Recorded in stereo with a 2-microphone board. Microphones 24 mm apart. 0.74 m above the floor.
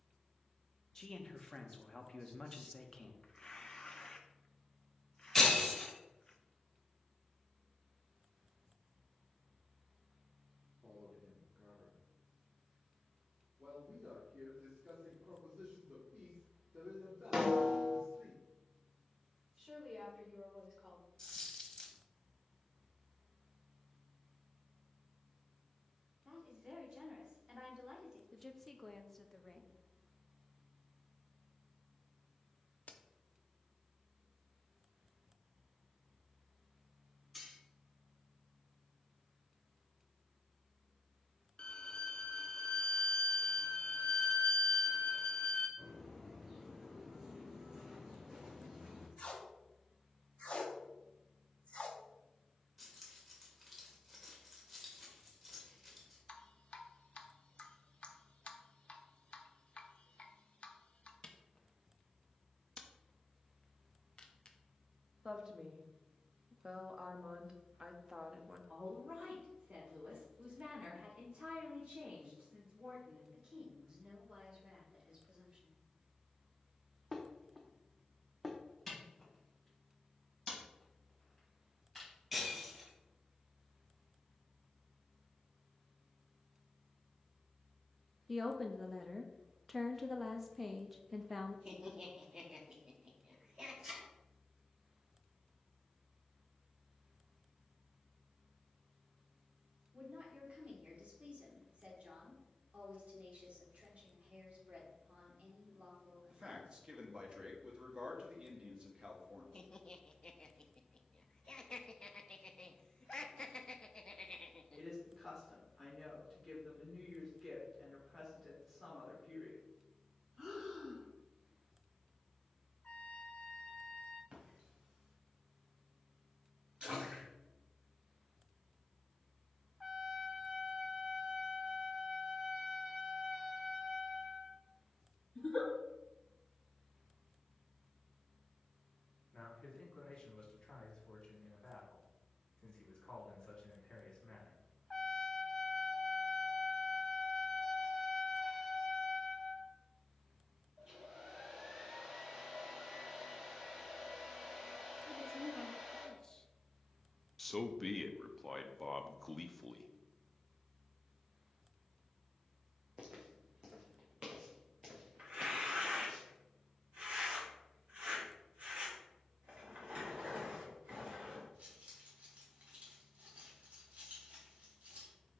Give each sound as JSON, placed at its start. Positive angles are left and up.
{"t": 0.9, "sound": "a man speaking", "side_deg": 25, "distance_m": 0.9}
{"t": 3.2, "sound": "tearing paper", "side_deg": 35, "distance_m": 0.6}
{"t": 5.3, "sound": "breaking glass", "side_deg": 20, "distance_m": 1.1}
{"t": 10.8, "sound": "a man speaking", "side_deg": -45, "distance_m": 1.3}
{"t": 17.3, "sound": "a snare drum", "side_deg": -40, "distance_m": 1.4}
{"t": 19.6, "sound": "a woman speaking", "side_deg": -25, "distance_m": 2.0}
{"t": 21.2, "sound": "a dropped coin", "side_deg": 25, "distance_m": 0.8}
{"t": 26.2, "sound": "a woman speaking", "side_deg": -35, "distance_m": 1.7}
{"t": 28.3, "sound": "a woman speaking", "side_deg": 5, "distance_m": 0.6}
{"t": 32.9, "sound": "a crack", "side_deg": 80, "distance_m": 0.6}
{"t": 37.4, "sound": "cutlery clinking", "side_deg": -5, "distance_m": 3.0}
{"t": 41.6, "sound": "a violin", "side_deg": 45, "distance_m": 0.6}
{"t": 45.8, "sound": "footsteps", "side_deg": 0, "distance_m": 2.5}
{"t": 49.2, "sound": "tape being pulled", "side_deg": 50, "distance_m": 0.9}
{"t": 52.8, "sound": "keys jangling", "side_deg": -10, "distance_m": 1.9}
{"t": 56.3, "sound": "dripping", "side_deg": 60, "distance_m": 0.8}
{"t": 61.2, "sound": "a camera shutter", "side_deg": 35, "distance_m": 0.7}
{"t": 65.2, "sound": "a woman speaking", "side_deg": -35, "distance_m": 0.9}
{"t": 68.7, "sound": "a woman speaking", "side_deg": -50, "distance_m": 2.0}
{"t": 73.3, "sound": "a woman speaking", "side_deg": -40, "distance_m": 2.0}
{"t": 77.1, "sound": "dishes clattering", "side_deg": -5, "distance_m": 0.8}
{"t": 78.9, "sound": "a camera shutter", "side_deg": 10, "distance_m": 2.5}
{"t": 82.3, "sound": "breaking glass", "side_deg": -5, "distance_m": 1.4}
{"t": 88.3, "sound": "a woman speaking", "side_deg": -10, "distance_m": 0.5}
{"t": 91.7, "sound": "laughter", "side_deg": -30, "distance_m": 1.2}
{"t": 93.8, "sound": "a thud", "side_deg": -20, "distance_m": 3.0}
{"t": 99.9, "sound": "a woman speaking", "side_deg": -70, "distance_m": 2.0}
{"t": 106.3, "sound": "a man speaking", "side_deg": -45, "distance_m": 1.3}
{"t": 109.5, "sound": "laughter", "side_deg": 30, "distance_m": 0.7}
{"t": 114.8, "sound": "a woman speaking", "side_deg": 5, "distance_m": 1.7}
{"t": 120.4, "sound": "breathing", "side_deg": -20, "distance_m": 2.5}
{"t": 122.8, "sound": "a trumpet", "side_deg": 60, "distance_m": 1.2}
{"t": 124.3, "sound": "a splash", "side_deg": -55, "distance_m": 2.5}
{"t": 129.8, "sound": "a trumpet", "side_deg": -20, "distance_m": 0.8}
{"t": 135.3, "sound": "a giggle", "side_deg": 35, "distance_m": 2.0}
{"t": 139.3, "sound": "a man speaking", "side_deg": 40, "distance_m": 1.7}
{"t": 144.9, "sound": "a trumpet", "side_deg": 15, "distance_m": 0.6}
{"t": 150.8, "sound": "a hair dryer", "side_deg": -30, "distance_m": 3.0}
{"t": 155.1, "sound": "a woman speaking", "side_deg": 25, "distance_m": 0.5}
{"t": 157.4, "sound": "a man speaking", "side_deg": 5, "distance_m": 0.5}
{"t": 163.0, "sound": "footsteps", "side_deg": -55, "distance_m": 1.6}
{"t": 165.2, "sound": "tearing paper", "side_deg": -70, "distance_m": 2.5}
{"t": 171.6, "sound": "keys jangling", "side_deg": -70, "distance_m": 3.0}